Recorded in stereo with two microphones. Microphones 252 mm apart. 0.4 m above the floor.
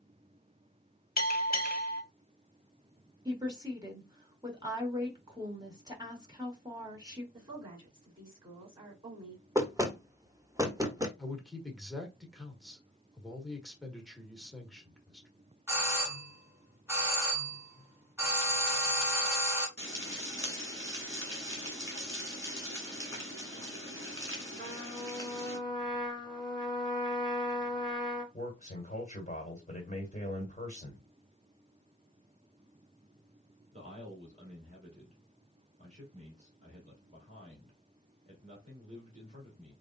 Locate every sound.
1.2 s a bell: 35° left (ahead or behind), 1.0 m
3.2 s a woman speaking: 15° right (ahead or behind), 1.5 m
7.3 s a woman speaking: 30° right (ahead or behind), 3.5 m
9.6 s knocking: 15° right (ahead or behind), 0.8 m
11.2 s a man speaking: centre (ahead or behind), 1.2 m
15.7 s a doorbell: 10° right (ahead or behind), 1.4 m
19.8 s frying: 50° right (ahead or behind), 1.8 m
24.6 s a trumpet: 30° right (ahead or behind), 3 m
28.3 s a man speaking: 25° left (ahead or behind), 1.6 m
33.7 s a man speaking: 30° right (ahead or behind), 2.0 m